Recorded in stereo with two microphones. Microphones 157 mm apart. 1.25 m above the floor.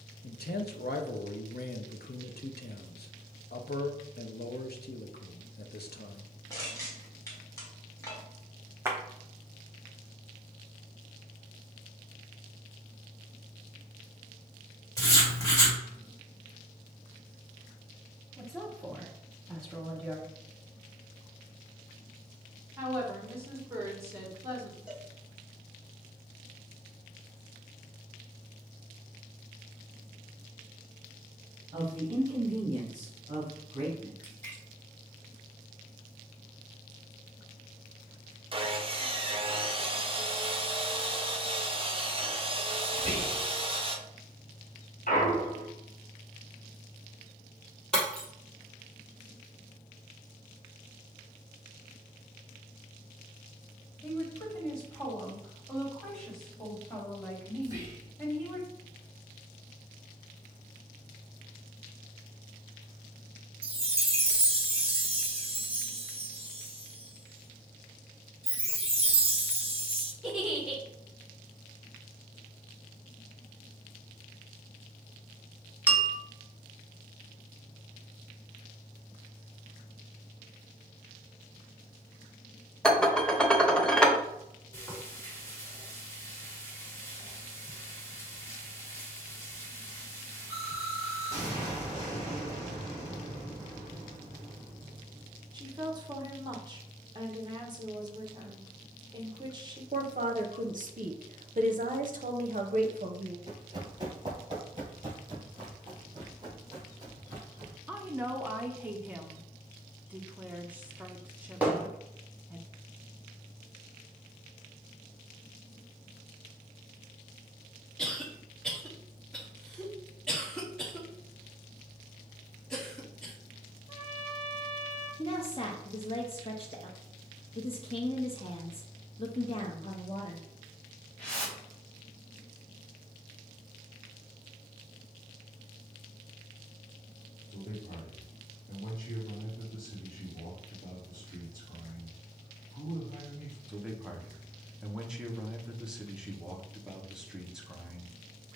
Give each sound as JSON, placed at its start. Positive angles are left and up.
{"t": 0.2, "sound": "a man speaking", "side_deg": 85, "distance_m": 0.5}
{"t": 6.5, "sound": "crushing", "side_deg": 20, "distance_m": 1.6}
{"t": 8.8, "sound": "a clap", "side_deg": -15, "distance_m": 0.8}
{"t": 15.0, "sound": "writing", "side_deg": 20, "distance_m": 1.6}
{"t": 18.4, "sound": "a woman speaking", "side_deg": 0, "distance_m": 0.8}
{"t": 22.8, "sound": "a woman speaking", "side_deg": -15, "distance_m": 1.5}
{"t": 24.9, "sound": "a cowbell", "side_deg": -5, "distance_m": 1.1}
{"t": 31.7, "sound": "a woman speaking", "side_deg": -35, "distance_m": 1.6}
{"t": 34.2, "sound": "a splash", "side_deg": 10, "distance_m": 2.0}
{"t": 38.5, "sound": "sawing", "side_deg": -35, "distance_m": 0.6}
{"t": 43.0, "sound": "whispering", "side_deg": -40, "distance_m": 0.8}
{"t": 45.1, "sound": "a clunk", "side_deg": 60, "distance_m": 1.2}
{"t": 47.9, "sound": "breaking glass", "side_deg": 5, "distance_m": 2.0}
{"t": 54.0, "sound": "a woman speaking", "side_deg": 5, "distance_m": 2.0}
{"t": 57.6, "sound": "whispering", "side_deg": -20, "distance_m": 1.0}
{"t": 63.6, "sound": "a chime", "side_deg": -35, "distance_m": 0.6}
{"t": 70.2, "sound": "a giggle", "side_deg": -5, "distance_m": 2.0}
{"t": 75.9, "sound": "a bell", "side_deg": -10, "distance_m": 0.8}
{"t": 82.8, "sound": "dishes clattering", "side_deg": 5, "distance_m": 0.7}
{"t": 84.7, "sound": "frying", "side_deg": 15, "distance_m": 1.9}
{"t": 90.5, "sound": "an explosion", "side_deg": -20, "distance_m": 2.0}
{"t": 95.5, "sound": "a woman speaking", "side_deg": -30, "distance_m": 1.0}
{"t": 99.9, "sound": "a woman speaking", "side_deg": -60, "distance_m": 0.7}
{"t": 103.5, "sound": "running footsteps", "side_deg": -25, "distance_m": 1.3}
{"t": 107.9, "sound": "a woman speaking", "side_deg": -10, "distance_m": 0.5}
{"t": 111.6, "sound": "hammering", "side_deg": -10, "distance_m": 0.9}
{"t": 118.0, "sound": "a cough", "side_deg": 5, "distance_m": 1.7}
{"t": 123.9, "sound": "a trumpet", "side_deg": 75, "distance_m": 1.5}
{"t": 125.2, "sound": "a woman speaking", "side_deg": 35, "distance_m": 0.6}
{"t": 131.2, "sound": "a whoosh", "side_deg": 10, "distance_m": 1.4}
{"t": 137.5, "sound": "a man speaking", "side_deg": 60, "distance_m": 1.3}
{"t": 143.7, "sound": "a man speaking", "side_deg": -5, "distance_m": 0.8}